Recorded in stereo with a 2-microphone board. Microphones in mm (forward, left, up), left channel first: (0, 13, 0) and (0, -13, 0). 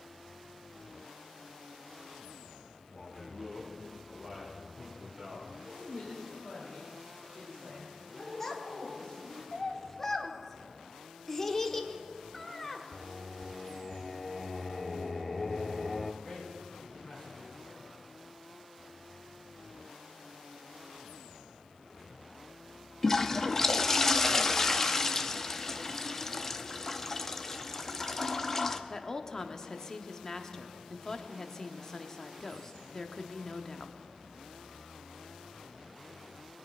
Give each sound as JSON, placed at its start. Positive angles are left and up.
{"t": 2.9, "sound": "a man speaking", "side_deg": 30, "distance_m": 5.0}
{"t": 5.7, "sound": "a woman speaking", "side_deg": 35, "distance_m": 3.0}
{"t": 8.4, "sound": "a child speaking", "side_deg": 15, "distance_m": 1.3}
{"t": 12.9, "sound": "singing", "side_deg": 5, "distance_m": 0.6}
{"t": 16.2, "sound": "a man speaking", "side_deg": 50, "distance_m": 5.5}
{"t": 23.0, "sound": "a toilet flushing", "side_deg": 20, "distance_m": 0.6}
{"t": 28.9, "sound": "a woman speaking", "side_deg": 25, "distance_m": 0.9}